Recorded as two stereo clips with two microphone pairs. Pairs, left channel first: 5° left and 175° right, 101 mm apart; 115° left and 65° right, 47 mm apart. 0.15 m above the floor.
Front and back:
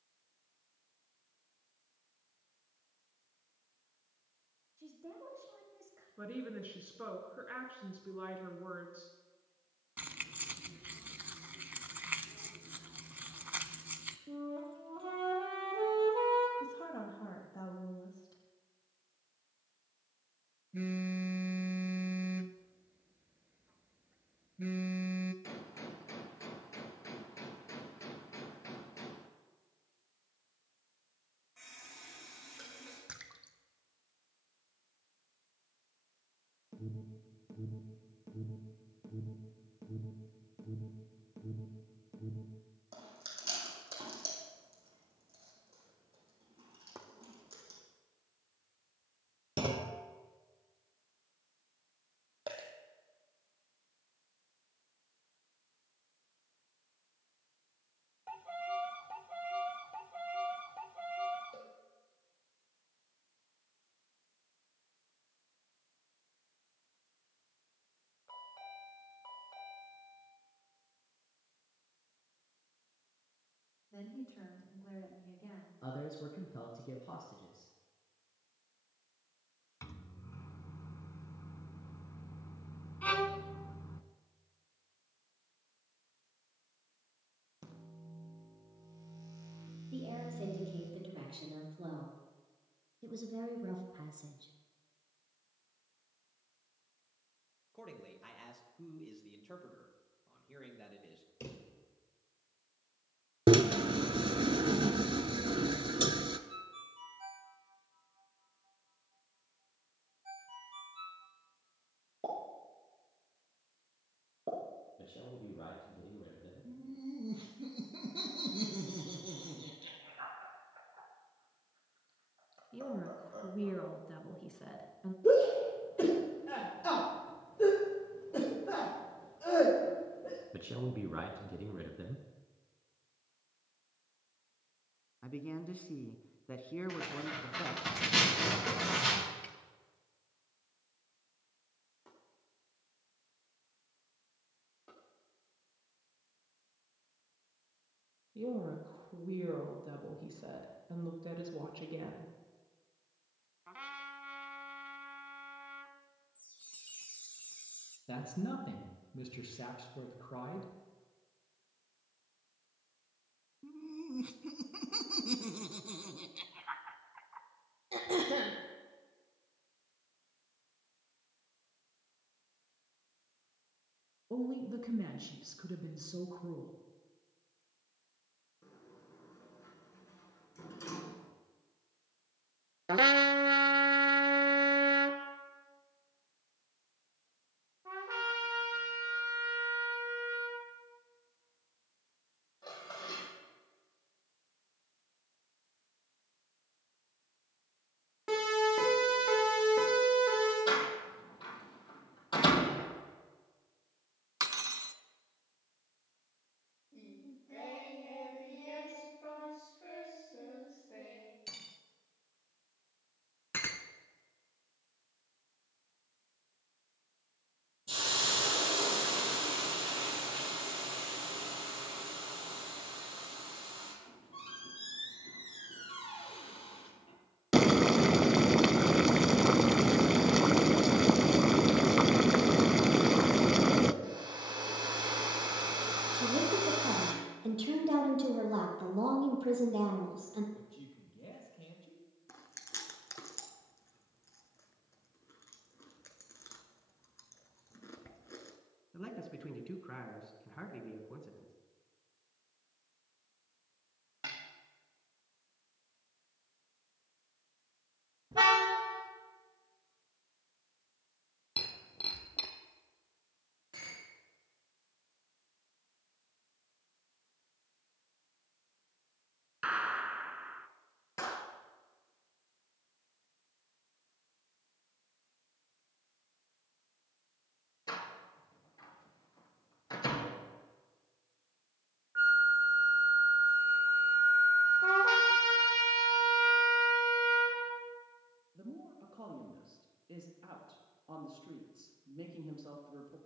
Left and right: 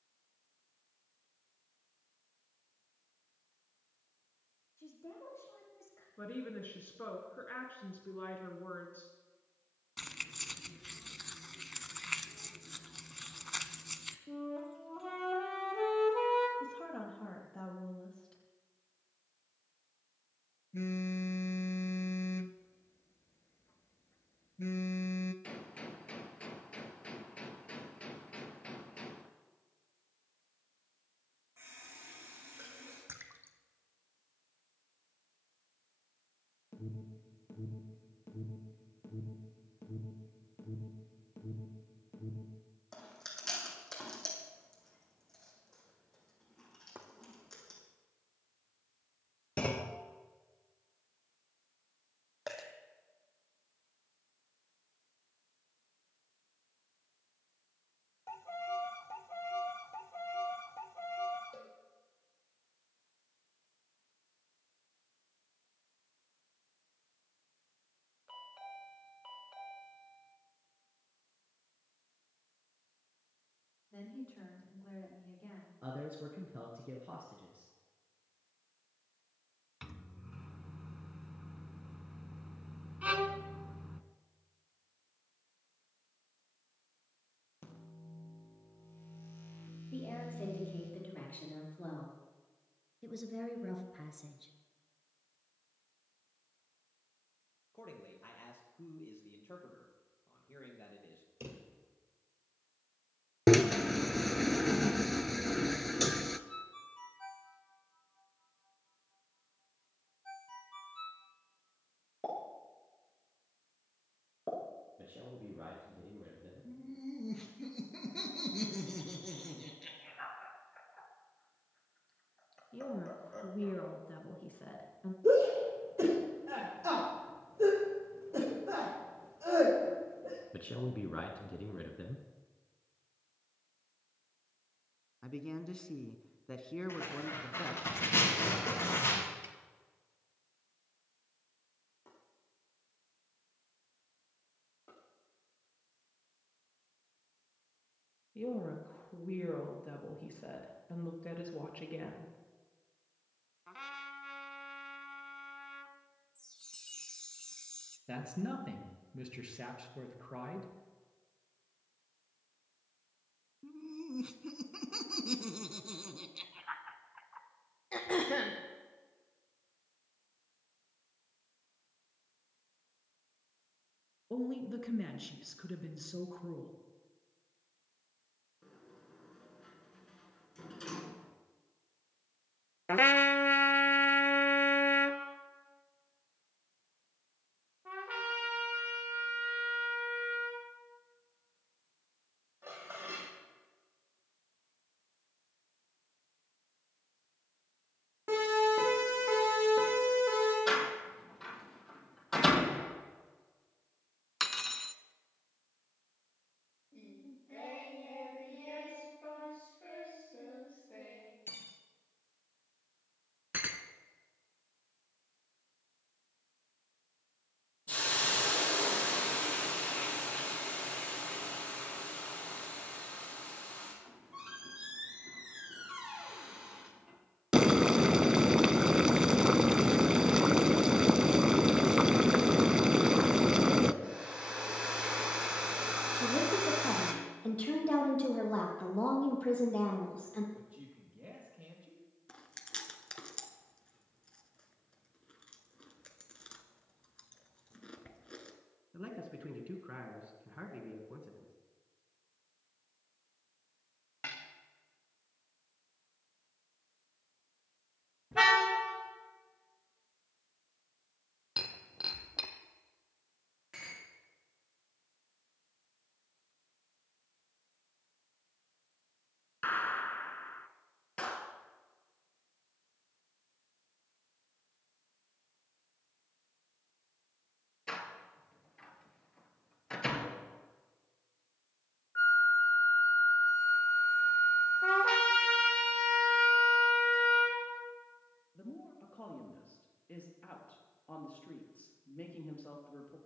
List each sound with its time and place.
4.8 s a woman speaking: 125° left, 6.5 m
6.2 s a woman speaking: 120° left, 2.0 m
10.0 s keys jangling: 155° right, 0.7 m
14.3 s a flute: 145° right, 3 m
16.6 s a woman speaking: 45° left, 4.5 m
20.7 s a phone buzzing: 115° left, 0.8 m
25.4 s a gunshot: 55° left, 1.8 m
31.6 s a running tap: 85° right, 6.5 m
33.1 s a splash: 100° right, 1.3 m
36.7 s an alarm: 130° left, 3 m
42.9 s chewing: 165° right, 5 m
47.0 s chopping: 120° right, 3 m
49.6 s a clunk: 175° left, 2.0 m
52.5 s a dropped coin: 150° right, 2.5 m
58.3 s a violin: 110° left, 0.7 m
61.5 s a cowbell: 165° right, 5 m
68.3 s a chime: 5° left, 1.7 m
73.9 s a woman speaking: 65° left, 6.5 m
75.8 s a man speaking: 30° right, 2 m
79.8 s a microwave: 15° left, 0.9 m
83.0 s a violin: 55° right, 1.1 m
87.6 s a microwave: 140° left, 3.5 m
89.9 s a woman speaking: 165° left, 5 m
93.0 s a woman speaking: 145° right, 2.5 m
97.7 s a man speaking: 90° left, 3.5 m
101.4 s a drawer: 55° right, 2.5 m
103.5 s a drill: 155° right, 0.9 m
106.5 s a ringtone: 170° right, 2.5 m
112.2 s a pop: straight behind, 6.5 m
115.0 s a man speaking: 20° right, 4.5 m
116.7 s laughter: 165° right, 2.5 m
122.7 s a woman speaking: 85° left, 2 m
125.2 s a shout: 70° right, 8 m
130.5 s a man speaking: 135° left, 1.6 m
135.2 s a man speaking: 60° left, 1.1 m
136.9 s tearing paper: 90° left, 8 m
139.4 s a snare drum: 70° right, 1.3 m
142.1 s chopping: 85° left, 8.5 m
148.3 s a woman speaking: 170° left, 3.5 m
153.7 s a trumpet: 135° right, 1.2 m
156.3 s a chime: 55° left, 0.9 m
158.1 s a man speaking: straight ahead, 3 m
163.6 s laughter: 115° right, 1.3 m
167.9 s throat clearing: straight behind, 2.5 m
174.3 s a woman speaking: 150° right, 2.5 m
178.6 s a sliding door: 45° left, 2 m
182.9 s a trumpet: 150° left, 0.7 m
187.8 s a trumpet: 120° right, 5.5 m
192.6 s dishes clattering: 40° right, 4.5 m
198.3 s a siren: 90° right, 9 m; by 200.6 s 105° right, 6 m
200.7 s a door slam: 35° left, 4 m
204.4 s cutlery clinking: 155° right, 0.7 m
206.9 s singing: 65° left, 6.5 m
211.5 s cutlery clinking: 90° left, 1.5 m
213.5 s a clink: 55° right, 1.0 m
217.9 s a hiss: 170° left, 5 m
224.0 s a squeak: 10° left, 9 m
227.5 s boiling: 95° right, 0.5 m
234.0 s a hair dryer: 135° right, 2.5 m
236.1 s a woman speaking: 175° left, 5 m
240.5 s a man speaking: 10° right, 4.5 m
242.3 s chewing: 55° left, 1.5 m
248.9 s a man speaking: 75° right, 2 m
254.2 s a snare drum: 145° left, 3.5 m
258.3 s a car horn: 135° right, 7 m
261.6 s breaking glass: 10° left, 1.7 m
263.7 s a clink: 140° right, 9 m
269.6 s a gunshot: 115° left, 0.8 m
271.2 s a clap: 55° left, 3 m
277.9 s a door slam: 45° left, 2.5 m
282.1 s a flute: 120° left, 1.1 m
284.8 s a trumpet: 50° left, 3.5 m
288.6 s a woman speaking: 165° left, 3.5 m